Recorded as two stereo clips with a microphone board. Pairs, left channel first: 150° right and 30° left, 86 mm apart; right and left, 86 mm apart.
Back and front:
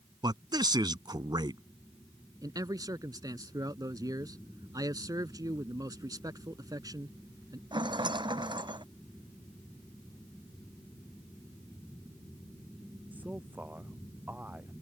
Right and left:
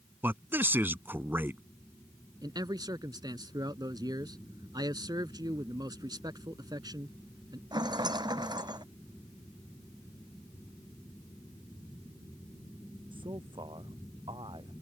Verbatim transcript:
But this is great. In every circumstance throughout those years, I have served you with the most respectful affection and... So far, I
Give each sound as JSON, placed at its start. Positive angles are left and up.
{"t": 0.2, "sound": "a man speaking", "azimuth_deg": 30}
{"t": 2.4, "sound": "a man speaking", "azimuth_deg": 65}
{"t": 7.7, "sound": "a rattle", "azimuth_deg": 60}
{"t": 13.1, "sound": "a man speaking", "azimuth_deg": 100}